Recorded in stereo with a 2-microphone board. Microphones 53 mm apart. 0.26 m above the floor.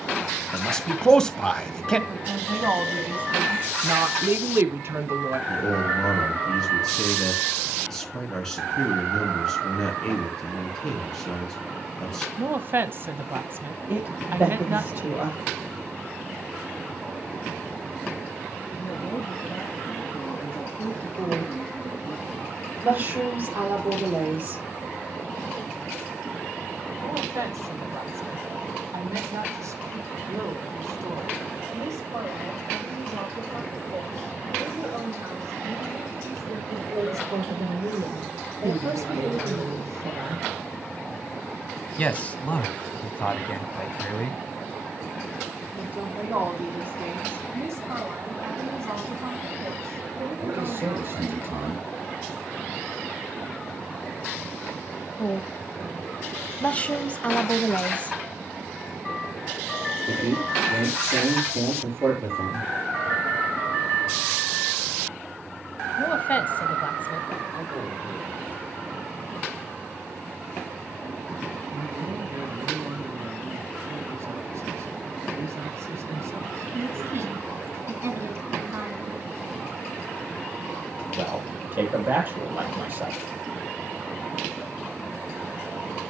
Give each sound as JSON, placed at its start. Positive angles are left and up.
{"t": 0.5, "sound": "a man speaking", "side_deg": 15, "distance_m": 1.8}
{"t": 2.1, "sound": "a woman speaking", "side_deg": -35, "distance_m": 2.5}
{"t": 3.8, "sound": "a woman speaking", "side_deg": -50, "distance_m": 2.5}
{"t": 5.5, "sound": "a man speaking", "side_deg": 10, "distance_m": 3.5}
{"t": 12.4, "sound": "a woman speaking", "side_deg": -45, "distance_m": 1.2}
{"t": 13.9, "sound": "a woman speaking", "side_deg": -40, "distance_m": 9.0}
{"t": 18.8, "sound": "a woman speaking", "side_deg": 25, "distance_m": 3.5}
{"t": 21.2, "sound": "a woman speaking", "side_deg": -35, "distance_m": 10.0}
{"t": 27.0, "sound": "a woman speaking", "side_deg": -70, "distance_m": 8.5}
{"t": 31.7, "sound": "a woman speaking", "side_deg": -75, "distance_m": 6.5}
{"t": 36.8, "sound": "a woman speaking", "side_deg": -75, "distance_m": 7.5}
{"t": 38.6, "sound": "a woman speaking", "side_deg": -65, "distance_m": 4.5}
{"t": 42.0, "sound": "a man speaking", "side_deg": 25, "distance_m": 1.5}
{"t": 45.8, "sound": "a woman speaking", "side_deg": -40, "distance_m": 10.0}
{"t": 47.5, "sound": "a woman speaking", "side_deg": -60, "distance_m": 2.5}
{"t": 50.4, "sound": "a man speaking", "side_deg": -45, "distance_m": 6.5}
{"t": 55.2, "sound": "a woman speaking", "side_deg": 25, "distance_m": 1.0}
{"t": 60.1, "sound": "a man speaking", "side_deg": -50, "distance_m": 5.5}
{"t": 66.0, "sound": "a woman speaking", "side_deg": 30, "distance_m": 1.4}
{"t": 67.5, "sound": "a man speaking", "side_deg": -35, "distance_m": 9.0}
{"t": 71.7, "sound": "a man speaking", "side_deg": -60, "distance_m": 3.5}
{"t": 76.7, "sound": "a woman speaking", "side_deg": -55, "distance_m": 3.0}
{"t": 81.2, "sound": "a man speaking", "side_deg": -40, "distance_m": 9.0}